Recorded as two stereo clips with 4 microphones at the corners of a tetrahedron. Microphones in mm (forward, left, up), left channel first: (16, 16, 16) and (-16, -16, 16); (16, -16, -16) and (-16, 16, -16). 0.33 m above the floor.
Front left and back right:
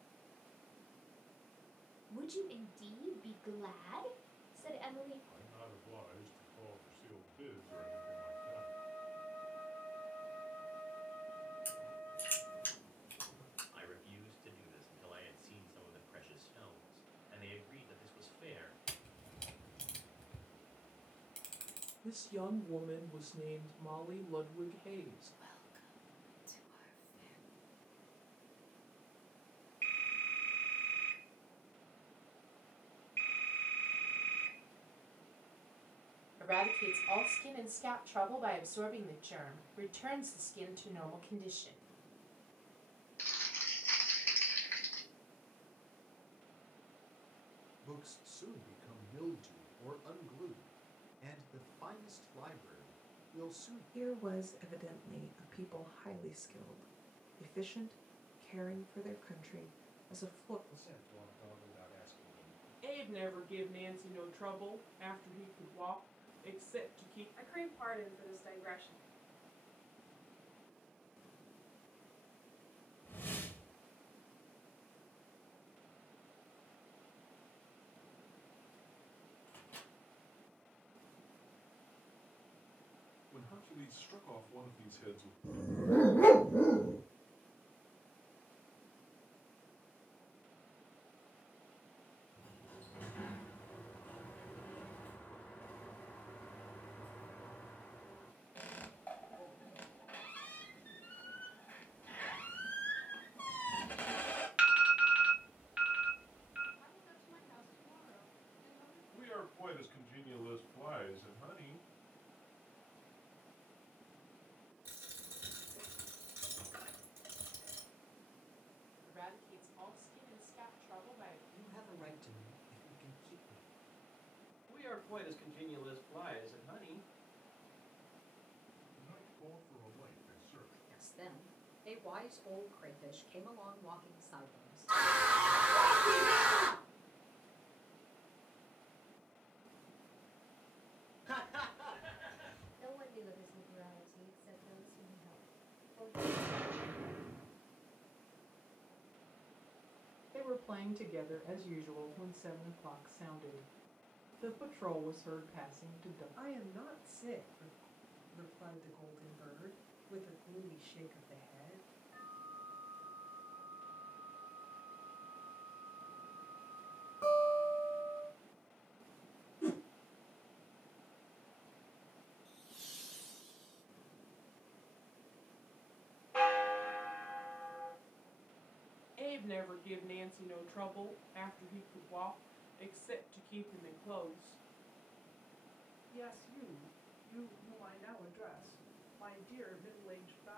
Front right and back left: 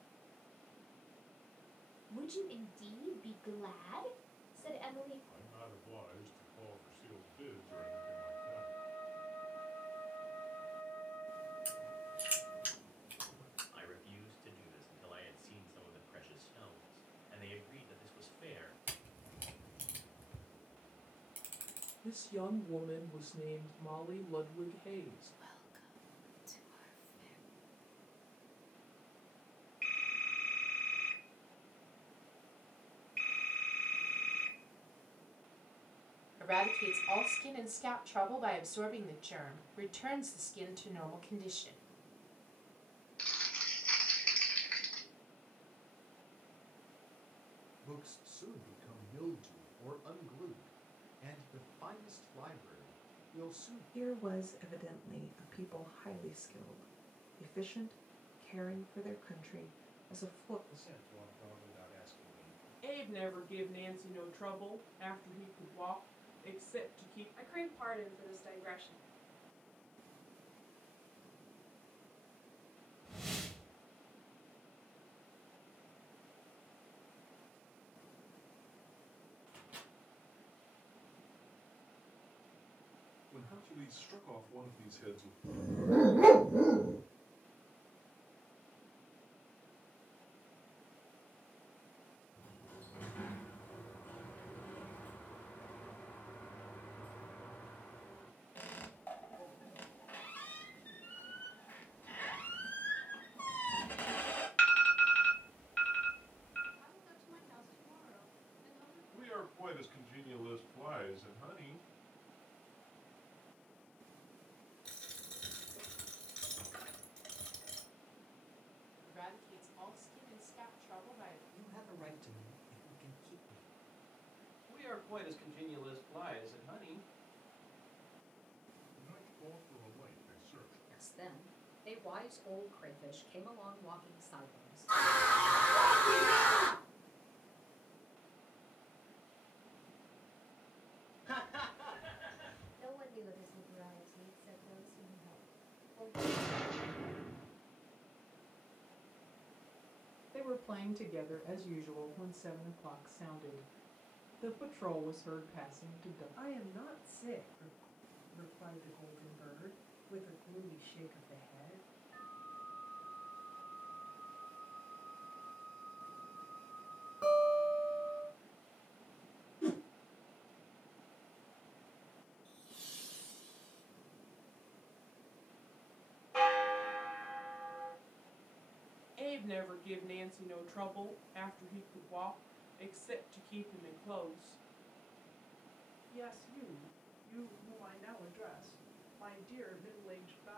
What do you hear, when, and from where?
2.1 s a woman speaking: 40° right, 0.9 m
5.3 s a man speaking: 110° right, 1.0 m
7.7 s a flute: 15° right, 1.0 m
11.7 s crushing: 80° left, 2 m
13.7 s a man speaking: 100° right, 1.1 m
18.9 s a camera shutter: 110° left, 1.1 m
22.0 s a woman speaking: 50° right, 1.1 m
25.4 s whispering: 45° left, 1.8 m
29.8 s a phone ringing: 30° left, 2 m
36.4 s a woman speaking: 145° right, 1.4 m
43.2 s crumpling: 20° left, 1.1 m
47.8 s a man speaking: 150° left, 0.9 m
53.9 s a woman speaking: 20° right, 0.9 m
60.7 s a man speaking: 55° left, 2.5 m
62.8 s a woman speaking: 85° right, 1.0 m
67.4 s a woman speaking: 45° left, 3 m
73.0 s a whoosh: 35° left, 0.5 m
79.5 s a microwave: 75° left, 2.0 m
83.3 s a man speaking: 65° left, 3 m
85.4 s a dog barking: 75° left, 2.5 m
92.4 s a sliding door: straight ahead, 1.0 m
98.5 s a squeak: straight ahead, 0.7 m
104.6 s an alarm: 85° right, 1.3 m
106.8 s a woman speaking: 60° left, 2 m
109.1 s a man speaking: 65° left, 2.5 m
114.8 s a dropped coin: 120° right, 1.3 m
119.1 s a woman speaking: 135° right, 1.9 m
121.5 s a man speaking: 90° left, 1.1 m
124.7 s a man speaking: 60° left, 1.6 m
129.0 s a man speaking: 50° left, 2.5 m
130.9 s a woman speaking: 115° right, 0.8 m
134.9 s a scream: 80° right, 1.8 m
141.3 s laughter: 60° right, 1.3 m
142.8 s a woman speaking: 175° right, 1.1 m
146.1 s a gunshot: 120° right, 0.6 m
150.3 s a woman speaking: 140° right, 1.5 m
156.4 s a woman speaking: 65° right, 1.3 m
162.1 s a flute: 100° right, 0.7 m
167.2 s a guitar: 70° left, 1.6 m
169.6 s a whoosh: 15° left, 1.0 m
172.4 s laughter: 25° right, 1.3 m
176.3 s a bell: 20° left, 1.4 m
179.2 s a woman speaking: 60° left, 1.1 m
186.1 s a woman speaking: 65° left, 2.5 m